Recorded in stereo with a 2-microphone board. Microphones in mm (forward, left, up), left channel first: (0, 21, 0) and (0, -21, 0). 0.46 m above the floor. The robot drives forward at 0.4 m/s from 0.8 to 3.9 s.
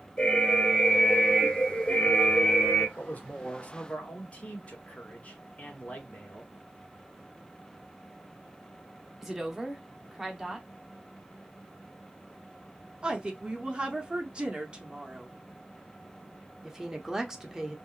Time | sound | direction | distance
0.2 | an alarm | 20° left (ahead or behind) | 1.1 m
3.0 | a man speaking | 40° left (ahead or behind) | 1.0 m
9.2 | a woman speaking | 5° right (ahead or behind) | 1.0 m
13.0 | a woman speaking | 25° right (ahead or behind) | 0.8 m
16.6 | a woman speaking | 10° right (ahead or behind) | 0.7 m